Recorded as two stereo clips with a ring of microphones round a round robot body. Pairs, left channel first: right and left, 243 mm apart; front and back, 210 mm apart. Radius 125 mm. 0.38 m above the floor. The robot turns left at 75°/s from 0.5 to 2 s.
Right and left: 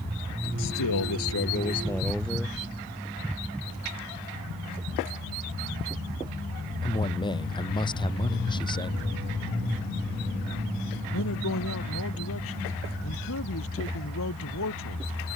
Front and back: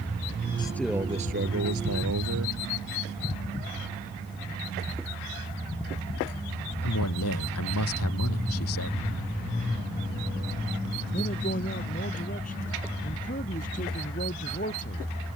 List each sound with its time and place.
0.6 s a man speaking: 70° right; by 2.6 s 175° right
6.8 s a man speaking: 20° right
11.1 s a man speaking: 60° right